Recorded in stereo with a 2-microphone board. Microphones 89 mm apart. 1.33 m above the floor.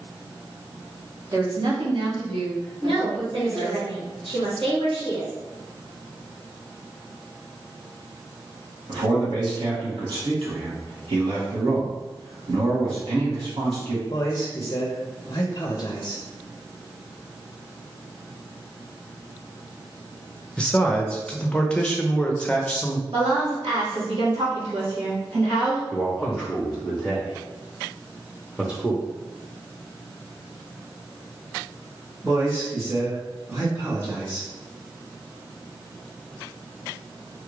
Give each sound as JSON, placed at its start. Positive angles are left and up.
{"t": 1.3, "sound": "a woman speaking", "side_deg": -40, "distance_m": 0.8}
{"t": 2.8, "sound": "a woman speaking", "side_deg": -80, "distance_m": 1.7}
{"t": 8.9, "sound": "a man speaking", "side_deg": -75, "distance_m": 1.6}
{"t": 14.1, "sound": "a man speaking", "side_deg": 40, "distance_m": 0.5}
{"t": 20.6, "sound": "a man speaking", "side_deg": 10, "distance_m": 0.6}
{"t": 23.1, "sound": "a woman speaking", "side_deg": -85, "distance_m": 1.6}
{"t": 25.9, "sound": "a man speaking", "side_deg": -5, "distance_m": 0.7}
{"t": 32.2, "sound": "a man speaking", "side_deg": -35, "distance_m": 1.8}